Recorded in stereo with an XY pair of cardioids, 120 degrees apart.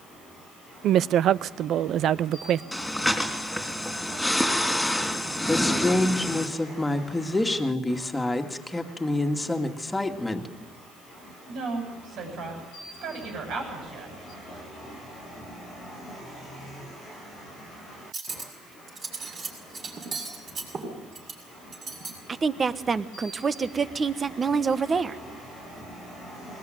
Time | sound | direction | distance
0.8 | a woman speaking | 60° right | 0.6 m
2.7 | breathing | 5° left | 3 m
5.5 | a woman speaking | 15° left | 2 m
11.5 | a woman speaking | 65° right | 8.5 m
18.1 | cutlery clinking | 40° right | 7 m
22.3 | a woman speaking | 30° right | 1.1 m